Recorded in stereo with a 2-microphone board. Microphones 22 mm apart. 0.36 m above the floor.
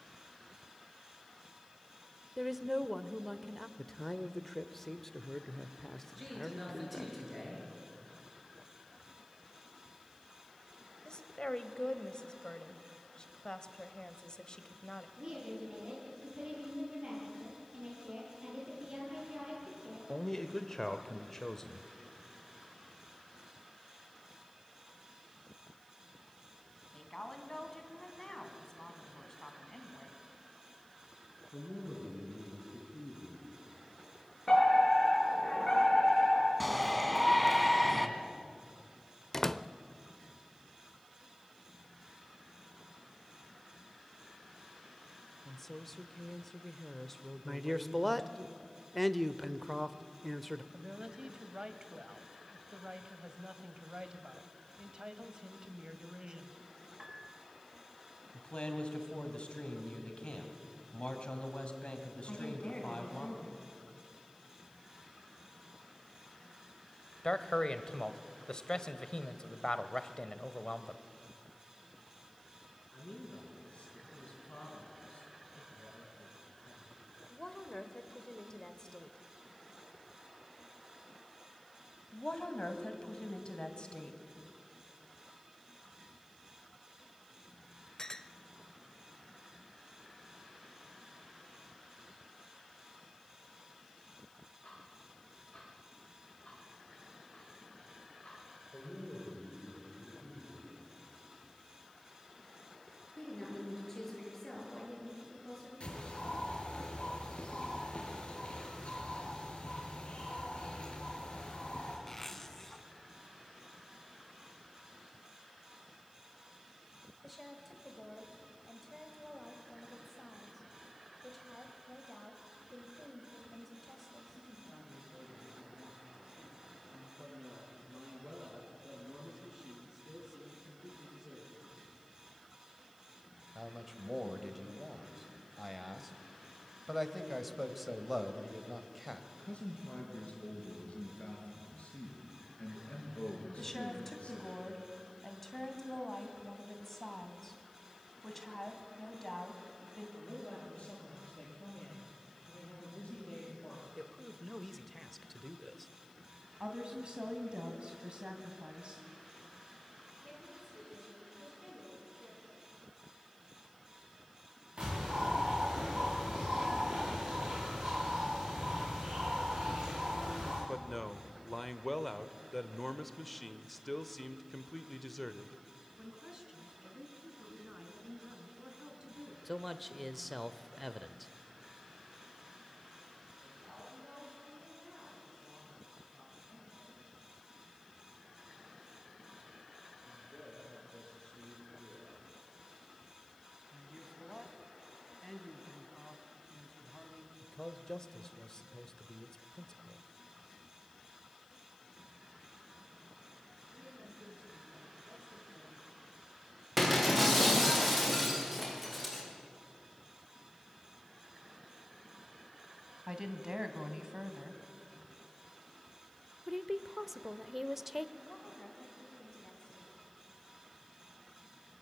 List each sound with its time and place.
2.4 s a woman speaking: 10° right (ahead or behind), 1.0 m
3.8 s a man speaking: 15° left (ahead or behind), 0.8 m
6.2 s a man speaking: centre (ahead or behind), 7 m
11.1 s a woman speaking: 40° left (ahead or behind), 1.5 m
15.2 s a woman speaking: 35° right (ahead or behind), 9.5 m
20.1 s a man speaking: 20° left (ahead or behind), 1.1 m
26.9 s a woman speaking: 30° left (ahead or behind), 3 m
31.5 s a man speaking: 30° left (ahead or behind), 3.5 m
34.5 s a fire alarm: 30° left (ahead or behind), 10 m
36.6 s a shout: centre (ahead or behind), 3 m
39.3 s a door slam: 20° left (ahead or behind), 0.6 m
45.5 s a woman speaking: 10° left (ahead or behind), 1.0 m
47.5 s a man speaking: centre (ahead or behind), 0.8 m
50.7 s a woman speaking: 40° right (ahead or behind), 1.9 m
57.0 s a piano: 20° right (ahead or behind), 3 m
58.3 s a man speaking: 60° left (ahead or behind), 3 m
62.3 s a woman speaking: 70° left (ahead or behind), 3 m
67.2 s a man speaking: 40° left (ahead or behind), 1.3 m
72.9 s a man speaking: 75° left (ahead or behind), 5 m
77.3 s a woman speaking: 30° left (ahead or behind), 1.7 m
82.1 s a woman speaking: 50° left (ahead or behind), 2.5 m
88.0 s a clink: 35° left (ahead or behind), 0.6 m
94.6 s ticking: 40° left (ahead or behind), 7 m
98.7 s a man speaking: 80° left, 6.5 m
103.2 s a woman speaking: 15° left (ahead or behind), 7.5 m
105.8 s a bird: 60° left (ahead or behind), 6 m
112.1 s a zipper: 15° left (ahead or behind), 1.9 m
117.2 s a woman speaking: 5° left (ahead or behind), 2 m
124.2 s a man speaking: 55° right (ahead or behind), 10 m
127.2 s a man speaking: 35° right (ahead or behind), 7 m
133.6 s a man speaking: 10° right (ahead or behind), 1.8 m
139.3 s a man speaking: 80° left, 5.5 m
143.6 s a woman speaking: 15° left (ahead or behind), 3 m
150.2 s a man speaking: 70° left (ahead or behind), 8.5 m
153.9 s a man speaking: centre (ahead or behind), 1.2 m
156.6 s a woman speaking: 55° right (ahead or behind), 2.5 m
160.2 s a woman speaking: 15° right (ahead or behind), 10 m
164.8 s a bird: 45° right (ahead or behind), 10 m
170.7 s a man speaking: 5° left (ahead or behind), 1.0 m
176.0 s a woman speaking: 35° right (ahead or behind), 3.5 m
179.4 s a man speaking: centre (ahead or behind), 0.9 m
183.4 s a woman speaking: 5° left (ahead or behind), 10 m
190.0 s a man speaking: 35° left (ahead or behind), 7.5 m
193.7 s a man speaking: 15° left (ahead or behind), 2.5 m
197.4 s a man speaking: 30° left (ahead or behind), 1.1 m
203.7 s a woman speaking: 65° right (ahead or behind), 10 m
206.8 s breaking glass: centre (ahead or behind), 7 m
213.1 s a woman speaking: 35° right (ahead or behind), 2 m
216.5 s a woman speaking: 15° right (ahead or behind), 0.8 m
218.2 s a woman speaking: 40° left (ahead or behind), 3.5 m